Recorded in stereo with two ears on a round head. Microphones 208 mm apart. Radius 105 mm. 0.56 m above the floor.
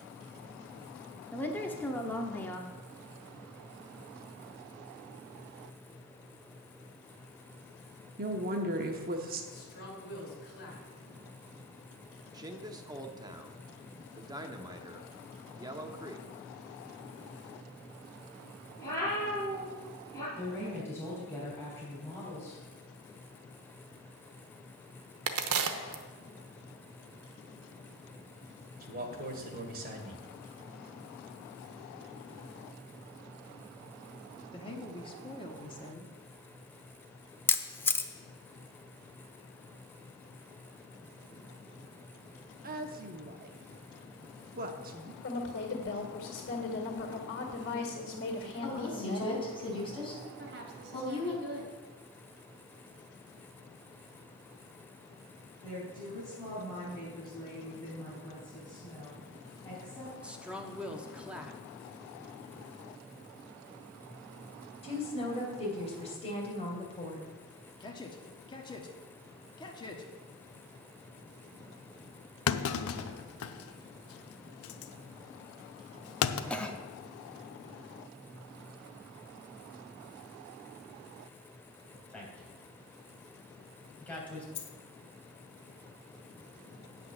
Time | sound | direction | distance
1.3 | a woman speaking | 10° left (ahead or behind) | 0.9 m
8.2 | a woman speaking | 40° right (ahead or behind) | 0.9 m
9.5 | a woman speaking | 50° left (ahead or behind) | 3.5 m
12.3 | a man speaking | 15° right (ahead or behind) | 0.8 m
18.8 | a cat meowing | 15° left (ahead or behind) | 5 m
20.4 | a woman speaking | 10° left (ahead or behind) | 3 m
25.3 | a crack | 65° right (ahead or behind) | 0.8 m
28.8 | a man speaking | 40° right (ahead or behind) | 1.9 m
34.5 | a woman speaking | 20° left (ahead or behind) | 0.9 m
37.5 | a camera shutter | 10° left (ahead or behind) | 0.6 m
42.6 | a woman speaking | 40° right (ahead or behind) | 1.0 m
45.2 | a woman speaking | 55° left (ahead or behind) | 1.9 m
48.6 | a woman speaking | 25° left (ahead or behind) | 4 m
50.4 | a woman speaking | 50° right (ahead or behind) | 2.5 m
55.6 | a woman speaking | 20° left (ahead or behind) | 4.5 m
60.2 | a woman speaking | 5° right (ahead or behind) | 0.9 m
64.8 | a woman speaking | 25° left (ahead or behind) | 2.5 m
67.8 | a man speaking | 20° left (ahead or behind) | 1.1 m
72.5 | a clunk | 65° left (ahead or behind) | 0.7 m
76.5 | a cough | 5° left (ahead or behind) | 0.7 m
81.9 | a man speaking | 5° left (ahead or behind) | 3 m
84.5 | a dropped coin | 55° left (ahead or behind) | 1.8 m